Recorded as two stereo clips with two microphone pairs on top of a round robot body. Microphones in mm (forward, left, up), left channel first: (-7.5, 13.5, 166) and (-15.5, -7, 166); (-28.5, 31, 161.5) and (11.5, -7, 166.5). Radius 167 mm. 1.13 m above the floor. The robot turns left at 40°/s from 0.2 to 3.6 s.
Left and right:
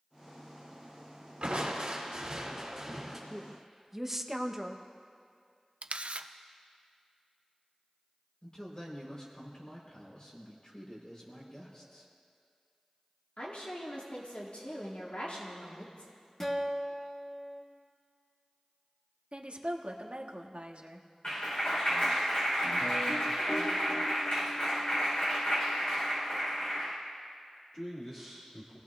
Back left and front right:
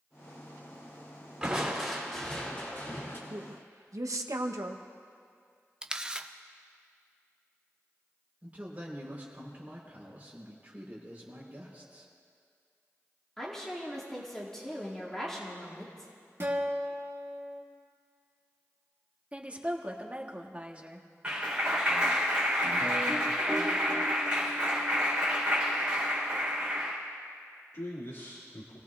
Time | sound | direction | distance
1.4 | crushing | 120° right | 3 m
3.3 | a woman speaking | 25° right | 1.1 m
5.8 | a camera shutter | 120° right | 0.6 m
8.4 | a man speaking | 20° left | 4.5 m
13.4 | a woman speaking | 55° left | 2 m
16.4 | a guitar | straight ahead | 1.4 m
19.3 | a woman speaking | 110° right | 1.5 m
21.2 | a clap | 25° left | 4.5 m
27.7 | a man speaking | 120° left | 3 m